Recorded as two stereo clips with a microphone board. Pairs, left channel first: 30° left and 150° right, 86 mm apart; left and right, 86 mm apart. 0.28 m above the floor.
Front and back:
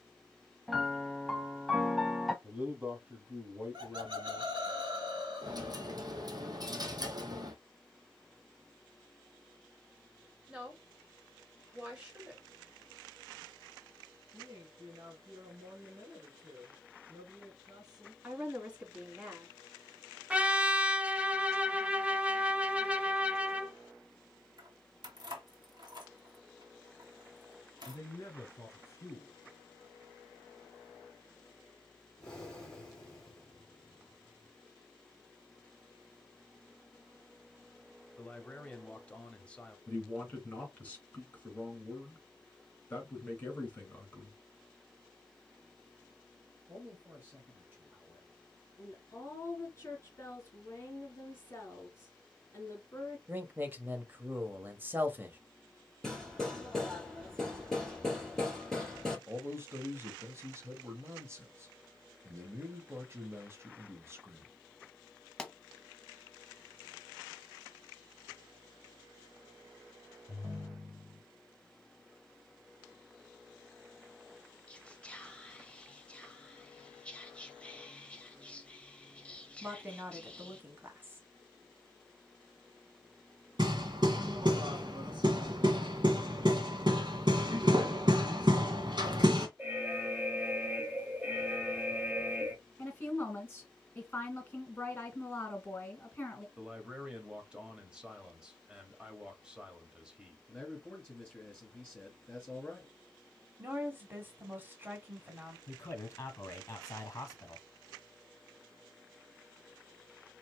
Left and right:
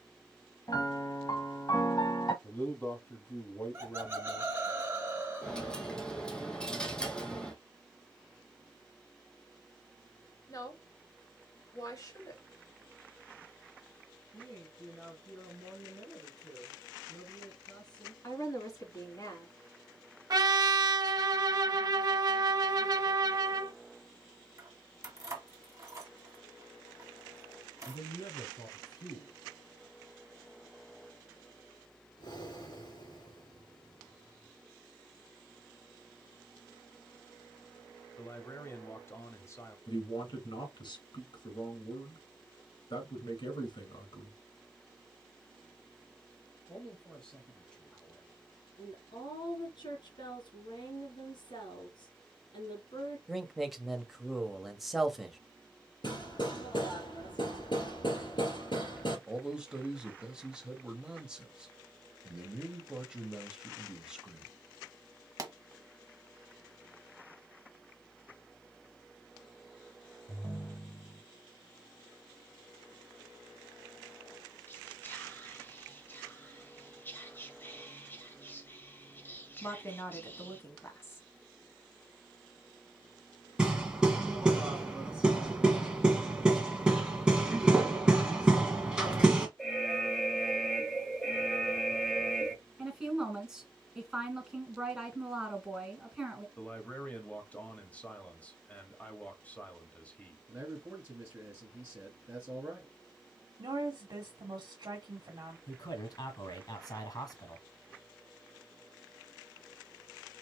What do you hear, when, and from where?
0.7 s a piano: 120° left, 0.8 m
2.4 s a man speaking: 145° left, 1.6 m
3.7 s laughter: 145° right, 2 m
5.4 s a dropped coin: 170° left, 1.0 m
10.5 s a woman speaking: 135° left, 3.5 m
14.3 s a woman speaking: 165° left, 2.5 m
18.2 s a woman speaking: 130° left, 3 m
20.3 s a trumpet: 80° right, 0.5 m
24.6 s keys jangling: 135° right, 1.5 m
27.9 s a man speaking: 80° left, 1.9 m
32.2 s breathing: 115° left, 3 m
38.2 s a man speaking: 95° left, 1.0 m
39.9 s a man speaking: 100° left, 2.5 m
46.7 s a man speaking: 160° left, 1.7 m
48.8 s a woman speaking: 85° left, 3 m
53.3 s a man speaking: 175° right, 0.9 m
56.0 s hammering: 115° left, 2.5 m
59.3 s a man speaking: 160° right, 1.2 m
65.4 s a pop: 50° right, 1.0 m
70.3 s a ringtone: 115° left, 3 m
74.7 s whispering: 85° left, 1.0 m
79.6 s a woman speaking: 145° left, 1.8 m
83.6 s hammering: 170° right, 1.6 m
89.6 s an alarm: 175° left, 1.5 m
92.8 s a woman speaking: 20° right, 1.4 m
96.6 s a man speaking: 140° left, 1.3 m
100.5 s a man speaking: 40° right, 1.5 m
103.6 s a woman speaking: 90° right, 1.5 m
105.7 s a man speaking: 75° left, 1.6 m